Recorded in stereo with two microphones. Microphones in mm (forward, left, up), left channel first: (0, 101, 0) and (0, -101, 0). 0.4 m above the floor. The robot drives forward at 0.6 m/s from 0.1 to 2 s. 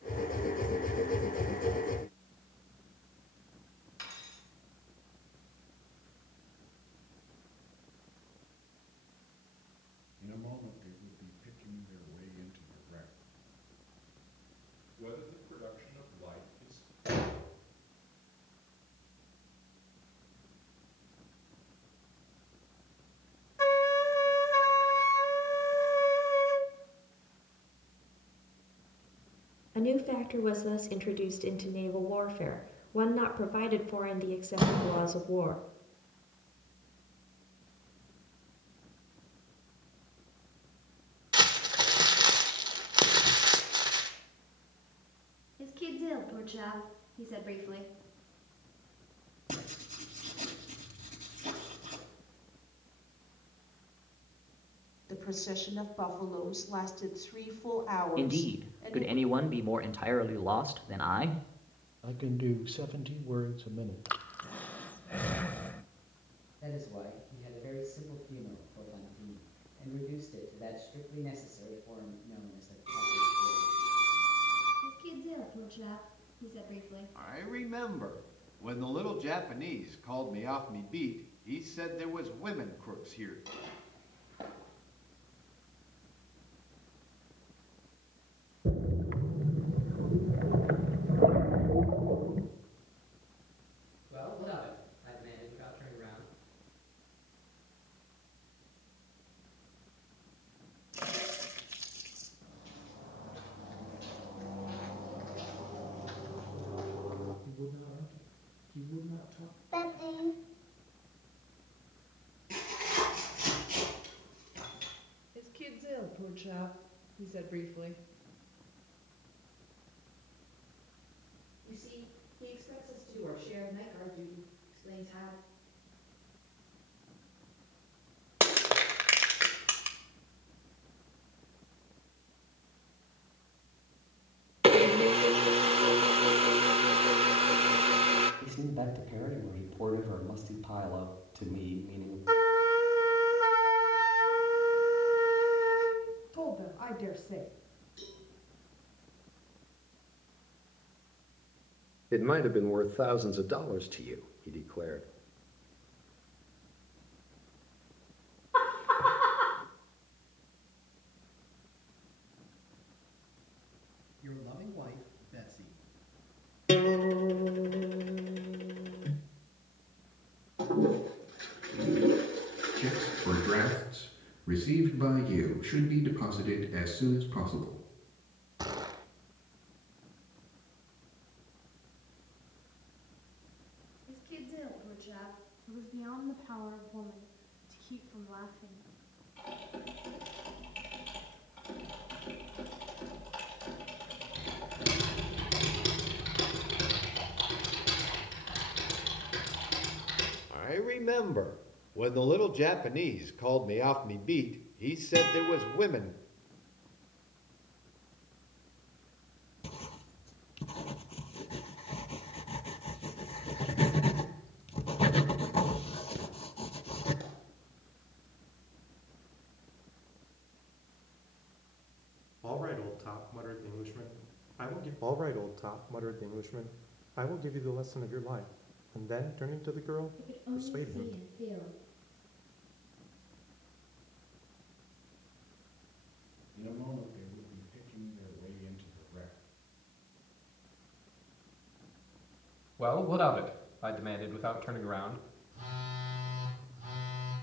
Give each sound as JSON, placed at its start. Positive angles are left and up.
{"t": 4.0, "sound": "cutlery clinking", "side_deg": 15, "distance_m": 5.0}
{"t": 10.2, "sound": "a man speaking", "side_deg": -55, "distance_m": 2.5}
{"t": 15.0, "sound": "a man speaking", "side_deg": -40, "distance_m": 7.0}
{"t": 17.1, "sound": "a gunshot", "side_deg": -55, "distance_m": 5.5}
{"t": 23.6, "sound": "a flute", "side_deg": 15, "distance_m": 0.6}
{"t": 29.8, "sound": "a woman speaking", "side_deg": 40, "distance_m": 1.6}
{"t": 34.6, "sound": "a door slam", "side_deg": -25, "distance_m": 2.5}
{"t": 41.3, "sound": "crumpling", "side_deg": -20, "distance_m": 1.2}
{"t": 45.6, "sound": "a woman speaking", "side_deg": -10, "distance_m": 5.0}
{"t": 49.5, "sound": "writing", "side_deg": -40, "distance_m": 2.5}
{"t": 55.1, "sound": "a woman speaking", "side_deg": 15, "distance_m": 2.5}
{"t": 58.2, "sound": "a man speaking", "side_deg": -10, "distance_m": 1.1}
{"t": 62.0, "sound": "a man speaking", "side_deg": -25, "distance_m": 1.5}
{"t": 64.0, "sound": "breathing", "side_deg": 10, "distance_m": 0.5}
{"t": 66.6, "sound": "a man speaking", "side_deg": 15, "distance_m": 3.5}
{"t": 72.9, "sound": "a violin", "side_deg": -30, "distance_m": 4.5}
{"t": 74.8, "sound": "a woman speaking", "side_deg": 25, "distance_m": 4.5}
{"t": 77.2, "sound": "a man speaking", "side_deg": -5, "distance_m": 3.0}
{"t": 83.5, "sound": "dishes clattering", "side_deg": -20, "distance_m": 7.0}
{"t": 88.7, "sound": "a splash", "side_deg": -65, "distance_m": 0.9}
{"t": 94.1, "sound": "a man speaking", "side_deg": -80, "distance_m": 8.5}
{"t": 100.9, "sound": "a crack", "side_deg": -10, "distance_m": 1.6}
{"t": 102.4, "sound": "footsteps", "side_deg": -80, "distance_m": 4.5}
{"t": 107.5, "sound": "a man speaking", "side_deg": -65, "distance_m": 6.5}
{"t": 109.7, "sound": "a child speaking", "side_deg": 15, "distance_m": 1.6}
{"t": 112.5, "sound": "tearing paper", "side_deg": -45, "distance_m": 6.0}
{"t": 115.3, "sound": "a woman speaking", "side_deg": -45, "distance_m": 1.8}
{"t": 121.7, "sound": "a woman speaking", "side_deg": -80, "distance_m": 8.5}
{"t": 128.4, "sound": "crushing", "side_deg": -10, "distance_m": 1.9}
{"t": 134.6, "sound": "a blender", "side_deg": -30, "distance_m": 0.9}
{"t": 138.4, "sound": "a man speaking", "side_deg": -35, "distance_m": 2.5}
{"t": 142.3, "sound": "a flute", "side_deg": -15, "distance_m": 1.0}
{"t": 146.3, "sound": "a woman speaking", "side_deg": 25, "distance_m": 3.5}
{"t": 148.0, "sound": "a cowbell", "side_deg": -80, "distance_m": 9.5}
{"t": 152.1, "sound": "a man speaking", "side_deg": -10, "distance_m": 1.0}
{"t": 158.5, "sound": "laughter", "side_deg": 10, "distance_m": 1.0}
{"t": 164.2, "sound": "a man speaking", "side_deg": -65, "distance_m": 2.5}
{"t": 166.7, "sound": "a guitar", "side_deg": 40, "distance_m": 1.0}
{"t": 170.6, "sound": "a toilet flushing", "side_deg": -75, "distance_m": 1.0}
{"t": 172.8, "sound": "a man speaking", "side_deg": -25, "distance_m": 4.5}
{"t": 178.6, "sound": "a gunshot", "side_deg": -20, "distance_m": 0.6}
{"t": 184.1, "sound": "a woman speaking", "side_deg": 15, "distance_m": 5.5}
{"t": 185.7, "sound": "a woman speaking", "side_deg": -20, "distance_m": 3.5}
{"t": 189.4, "sound": "typing on a keyboard", "side_deg": 5, "distance_m": 5.5}
{"t": 194.3, "sound": "typing on a keyboard", "side_deg": -85, "distance_m": 5.5}
{"t": 200.5, "sound": "a man speaking", "side_deg": 40, "distance_m": 1.0}
{"t": 205.2, "sound": "a guitar", "side_deg": -65, "distance_m": 2.5}
{"t": 209.6, "sound": "writing", "side_deg": 30, "distance_m": 0.6}
{"t": 216.2, "sound": "an explosion", "side_deg": -80, "distance_m": 4.5}
{"t": 222.4, "sound": "a man speaking", "side_deg": 5, "distance_m": 4.0}
{"t": 225.0, "sound": "a man speaking", "side_deg": -20, "distance_m": 1.0}
{"t": 230.2, "sound": "a woman speaking", "side_deg": -35, "distance_m": 8.0}
{"t": 236.6, "sound": "a man speaking", "side_deg": -35, "distance_m": 5.5}
{"t": 242.8, "sound": "a man speaking", "side_deg": 5, "distance_m": 1.9}
{"t": 245.5, "sound": "a phone buzzing", "side_deg": -40, "distance_m": 8.0}